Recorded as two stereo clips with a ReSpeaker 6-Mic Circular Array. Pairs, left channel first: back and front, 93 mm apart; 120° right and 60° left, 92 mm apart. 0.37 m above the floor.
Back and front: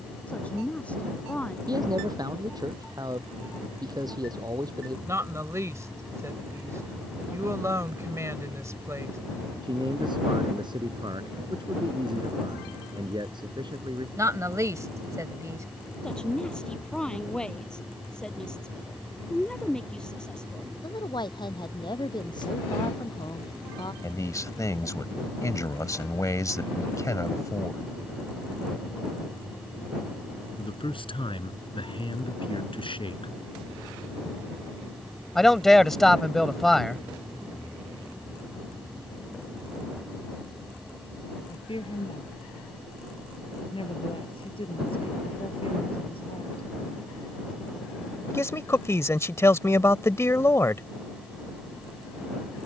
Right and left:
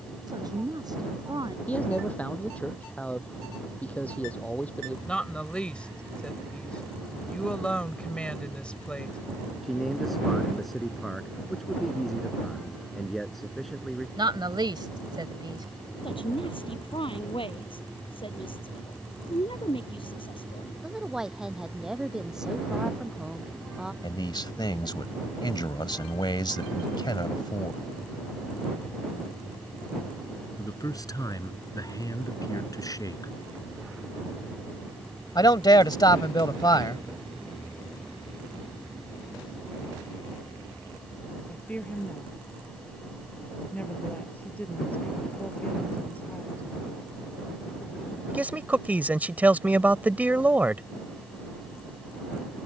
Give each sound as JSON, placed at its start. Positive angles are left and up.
{"t": 0.3, "sound": "a woman speaking", "azimuth_deg": 105}
{"t": 1.7, "sound": "a man speaking", "azimuth_deg": -45}
{"t": 5.1, "sound": "a woman speaking", "azimuth_deg": -45}
{"t": 9.6, "sound": "a man speaking", "azimuth_deg": -30}
{"t": 14.2, "sound": "a woman speaking", "azimuth_deg": 50}
{"t": 16.0, "sound": "a woman speaking", "azimuth_deg": -100}
{"t": 20.8, "sound": "a woman speaking", "azimuth_deg": 145}
{"t": 24.0, "sound": "a man speaking", "azimuth_deg": -135}
{"t": 30.6, "sound": "a man speaking", "azimuth_deg": -165}
{"t": 35.4, "sound": "a man speaking", "azimuth_deg": -95}
{"t": 41.5, "sound": "a woman speaking", "azimuth_deg": 165}
{"t": 48.3, "sound": "a man speaking", "azimuth_deg": 130}